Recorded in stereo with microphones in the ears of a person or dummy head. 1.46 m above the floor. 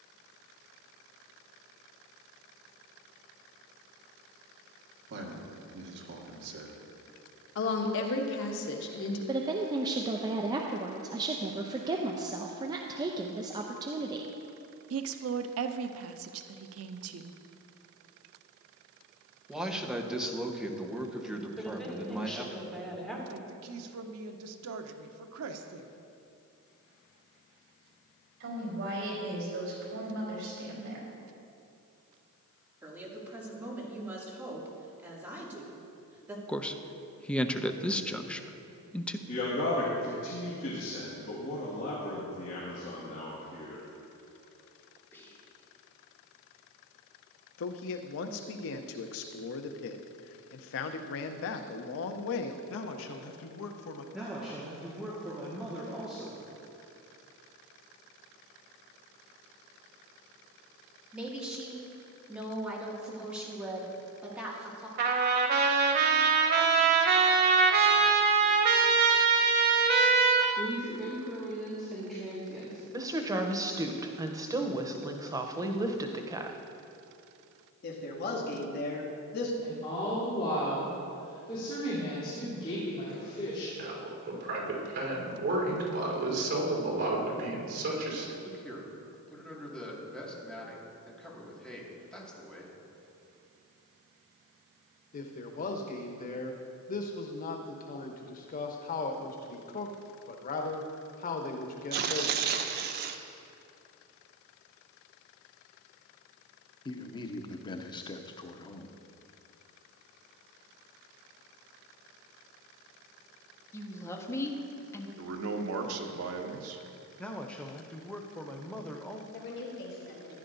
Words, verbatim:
Along every passage and into But if anything should go bad afterwards, I should never forgive myself for not taking this opportunity. he explored every passage that he came to. Why should I dislocate the work of your But if department in anything my should go effort? bad after, Take the keys from me and discharge me, for Christ's sake. Tell me why it is those poor mothers stand there. Early at the present moment, you must hope, as I do, that Of course, he entered at this juncture into The Angara continued to descend, but what a labyrinth the Amazon now appeared. Though he at once began to explore the pit, and found it ran back a long way. Now I shall have to work for my Now I shall have to work for my mother also. Maybe she... No, I don't suppose she would. But that Papa... These inquiries and transients. Mister Jarvis stooped, and still whistling softly, lifted the cat. If there was gate there, this... And all the while, the surveyman stood gaping like a fish. Now, a private pen or ink bottle is seldom allowed to be in such a state. Look here. Put it under the best matting and cover it with hay. That's the way. If there was game there, this was not the time to discuss how it was to be cooked, but rather how they were to get hold. He immediately bent his steps toward home. You love me, and there were no marks of violence. Now I shall have to work for my mother all. There were new faces.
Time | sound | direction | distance
5.1 | a man speaking | 70° right (ahead or behind) | 1.7 m
7.5 | a woman speaking | 60° left (ahead or behind) | 1.0 m
9.3 | a woman speaking | 25° right (ahead or behind) | 0.6 m
14.9 | a woman speaking | 65° right (ahead or behind) | 0.5 m
19.5 | a man speaking | centre (ahead or behind) | 1.1 m
21.6 | a woman speaking | centre (ahead or behind) | 2.5 m
23.3 | a woman speaking | 80° right | 0.9 m
28.4 | a woman speaking | 70° right (ahead or behind) | 4 m
32.8 | a woman speaking | 10° right (ahead or behind) | 2.5 m
36.5 | a man speaking | 5° left (ahead or behind) | 0.5 m
39.3 | a man speaking | 45° left (ahead or behind) | 1.9 m
45.1 | whispering | 15° left (ahead or behind) | 3 m
47.6 | a man speaking | 60° left (ahead or behind) | 0.7 m
52.7 | a man speaking | 80° left | 1.2 m
54.1 | a man speaking | 5° right (ahead or behind) | 1.8 m
61.1 | a woman speaking | 5° right (ahead or behind) | 2 m
65.0 | a trumpet | 45° right (ahead or behind) | 0.8 m
70.6 | a woman speaking | centre (ahead or behind) | 2.5 m
72.9 | a woman speaking | 10° right (ahead or behind) | 0.7 m
77.8 | a man speaking | 55° left (ahead or behind) | 2.5 m
79.6 | a woman speaking | 30° left (ahead or behind) | 3 m
83.8 | a man speaking | 60° right (ahead or behind) | 4 m
88.4 | a man speaking | 5° left (ahead or behind) | 2 m
95.1 | a man speaking | 40° left (ahead or behind) | 0.9 m
101.9 | tearing paper | 45° right (ahead or behind) | 0.5 m
106.8 | a man speaking | 20° left (ahead or behind) | 0.6 m
113.7 | a woman speaking | 15° left (ahead or behind) | 1.2 m
115.2 | a man speaking | 85° right | 1.1 m
117.2 | a man speaking | 5° left (ahead or behind) | 0.7 m
119.3 | a woman speaking | 65° left (ahead or behind) | 3 m